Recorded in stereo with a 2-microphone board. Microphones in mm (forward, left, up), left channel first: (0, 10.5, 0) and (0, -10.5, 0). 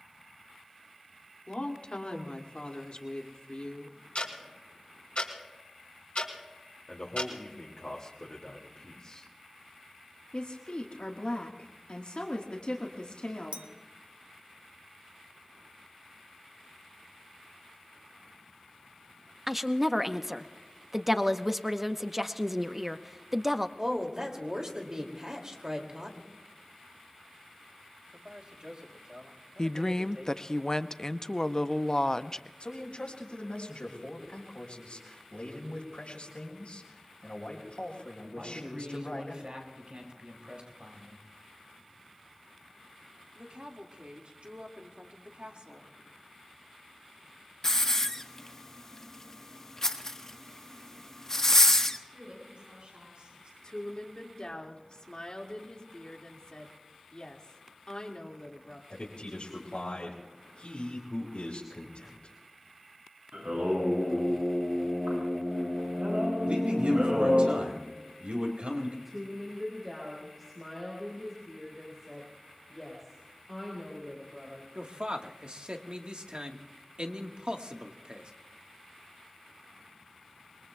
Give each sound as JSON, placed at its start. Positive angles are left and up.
{"t": 1.5, "sound": "a woman speaking", "side_deg": 65, "distance_m": 2.0}
{"t": 4.2, "sound": "ticking", "side_deg": 70, "distance_m": 3.0}
{"t": 6.9, "sound": "a man speaking", "side_deg": 50, "distance_m": 1.9}
{"t": 10.3, "sound": "a woman speaking", "side_deg": 70, "distance_m": 1.4}
{"t": 13.5, "sound": "a clink", "side_deg": -65, "distance_m": 1.1}
{"t": 19.5, "sound": "a woman speaking", "side_deg": -10, "distance_m": 0.7}
{"t": 23.8, "sound": "a woman speaking", "side_deg": -30, "distance_m": 2.5}
{"t": 28.1, "sound": "a man speaking", "side_deg": -50, "distance_m": 4.0}
{"t": 29.6, "sound": "a woman speaking", "side_deg": 30, "distance_m": 0.6}
{"t": 32.6, "sound": "a man speaking", "side_deg": 75, "distance_m": 4.0}
{"t": 38.4, "sound": "a man speaking", "side_deg": -55, "distance_m": 5.0}
{"t": 43.4, "sound": "a woman speaking", "side_deg": -70, "distance_m": 2.0}
{"t": 47.6, "sound": "a hiss", "side_deg": 25, "distance_m": 1.1}
{"t": 52.1, "sound": "a woman speaking", "side_deg": -80, "distance_m": 9.5}
{"t": 53.6, "sound": "a woman speaking", "side_deg": 50, "distance_m": 2.0}
{"t": 58.9, "sound": "a man speaking", "side_deg": 70, "distance_m": 5.0}
{"t": 63.3, "sound": "singing", "side_deg": -85, "distance_m": 9.0}
{"t": 66.5, "sound": "a man speaking", "side_deg": -80, "distance_m": 4.0}
{"t": 69.0, "sound": "a woman speaking", "side_deg": 0, "distance_m": 4.0}
{"t": 74.8, "sound": "a man speaking", "side_deg": -50, "distance_m": 1.4}